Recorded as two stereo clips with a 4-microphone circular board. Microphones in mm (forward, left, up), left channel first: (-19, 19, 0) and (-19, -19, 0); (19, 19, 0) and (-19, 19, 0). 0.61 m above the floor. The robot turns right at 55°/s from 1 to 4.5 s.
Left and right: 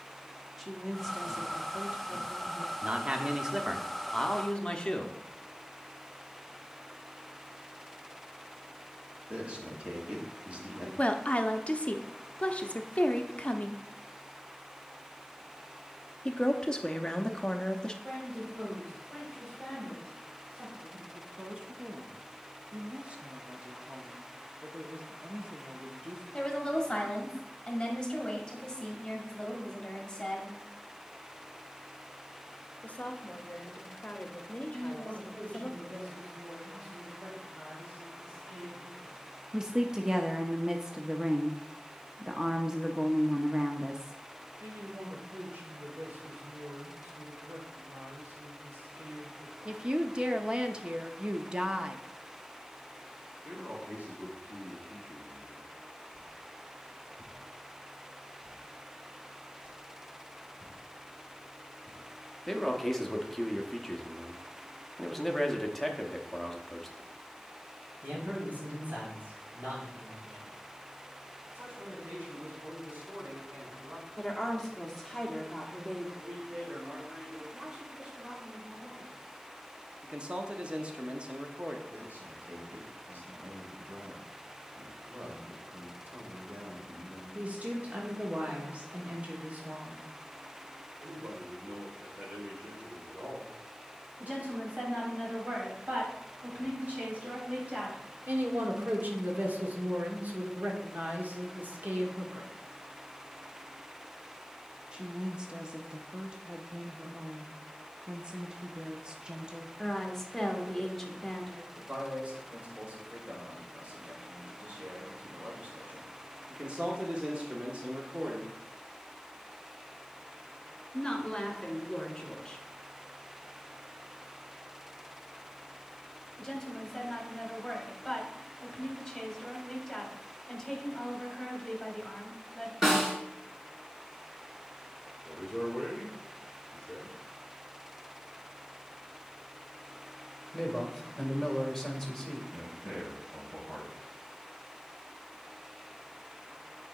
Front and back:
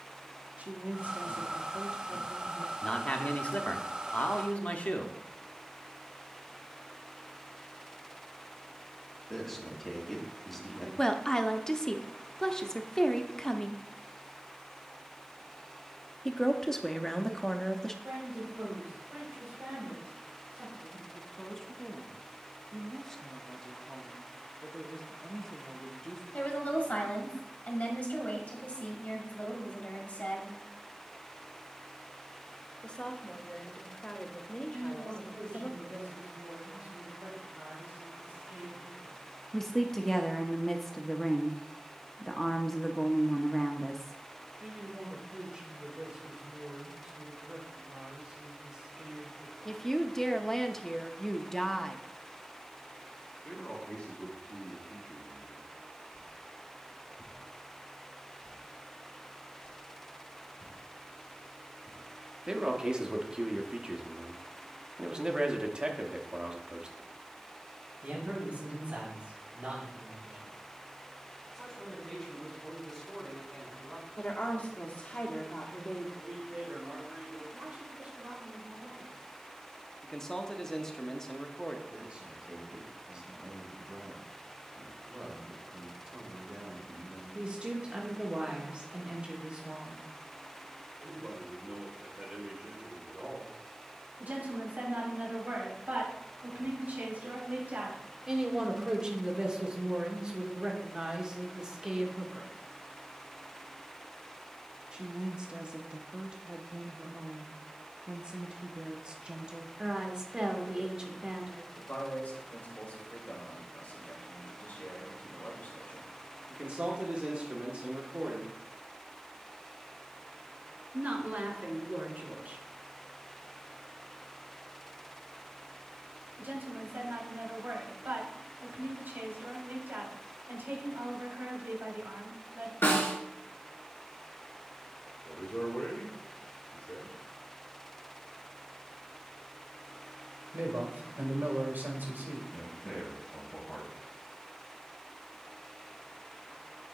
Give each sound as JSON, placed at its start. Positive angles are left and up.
{"t": 0.6, "sound": "a woman speaking", "azimuth_deg": 180, "distance_m": 0.9}
{"t": 2.8, "sound": "a man speaking", "azimuth_deg": -60, "distance_m": 0.8}
{"t": 9.3, "sound": "a man speaking", "azimuth_deg": -75, "distance_m": 1.3}
{"t": 11.0, "sound": "a woman speaking", "azimuth_deg": 65, "distance_m": 0.6}
{"t": 16.2, "sound": "a woman speaking", "azimuth_deg": 60, "distance_m": 0.6}
{"t": 18.0, "sound": "a woman speaking", "azimuth_deg": -140, "distance_m": 3.5}
{"t": 21.1, "sound": "a woman speaking", "azimuth_deg": -65, "distance_m": 0.9}
{"t": 26.3, "sound": "a woman speaking", "azimuth_deg": 25, "distance_m": 1.6}
{"t": 32.8, "sound": "a woman speaking", "azimuth_deg": 55, "distance_m": 0.8}
{"t": 34.7, "sound": "a man speaking", "azimuth_deg": -150, "distance_m": 3.5}
{"t": 39.5, "sound": "a woman speaking", "azimuth_deg": -65, "distance_m": 0.6}
{"t": 44.6, "sound": "a man speaking", "azimuth_deg": -110, "distance_m": 1.8}
{"t": 49.6, "sound": "a woman speaking", "azimuth_deg": -65, "distance_m": 0.6}
{"t": 53.4, "sound": "a man speaking", "azimuth_deg": -55, "distance_m": 4.0}
{"t": 56.1, "sound": "a whoosh", "azimuth_deg": -55, "distance_m": 2.0}
{"t": 62.5, "sound": "a man speaking", "azimuth_deg": 175, "distance_m": 0.9}
{"t": 68.0, "sound": "a man speaking", "azimuth_deg": -130, "distance_m": 3.5}
{"t": 71.5, "sound": "a man speaking", "azimuth_deg": -80, "distance_m": 3.5}
{"t": 74.2, "sound": "a woman speaking", "azimuth_deg": -5, "distance_m": 1.6}
{"t": 76.2, "sound": "a man speaking", "azimuth_deg": -150, "distance_m": 2.5}
{"t": 77.5, "sound": "a woman speaking", "azimuth_deg": -150, "distance_m": 1.9}
{"t": 80.0, "sound": "a man speaking", "azimuth_deg": -60, "distance_m": 0.8}
{"t": 81.9, "sound": "a man speaking", "azimuth_deg": -115, "distance_m": 2.0}
{"t": 87.3, "sound": "a woman speaking", "azimuth_deg": -125, "distance_m": 1.3}
{"t": 91.0, "sound": "a man speaking", "azimuth_deg": -110, "distance_m": 2.5}
{"t": 94.2, "sound": "a woman speaking", "azimuth_deg": -140, "distance_m": 3.0}
{"t": 98.3, "sound": "a man speaking", "azimuth_deg": -115, "distance_m": 1.4}
{"t": 104.9, "sound": "a woman speaking", "azimuth_deg": -130, "distance_m": 0.8}
{"t": 109.8, "sound": "a woman speaking", "azimuth_deg": 165, "distance_m": 1.2}
{"t": 111.8, "sound": "a man speaking", "azimuth_deg": -35, "distance_m": 2.5}
{"t": 116.5, "sound": "a man speaking", "azimuth_deg": -140, "distance_m": 1.0}
{"t": 120.9, "sound": "a woman speaking", "azimuth_deg": 160, "distance_m": 1.9}
{"t": 126.4, "sound": "a woman speaking", "azimuth_deg": 175, "distance_m": 2.0}
{"t": 132.8, "sound": "a snare drum", "azimuth_deg": -10, "distance_m": 2.0}
{"t": 135.2, "sound": "a man speaking", "azimuth_deg": 0, "distance_m": 1.7}
{"t": 140.5, "sound": "a man speaking", "azimuth_deg": -175, "distance_m": 2.0}
{"t": 142.5, "sound": "a man speaking", "azimuth_deg": -65, "distance_m": 3.0}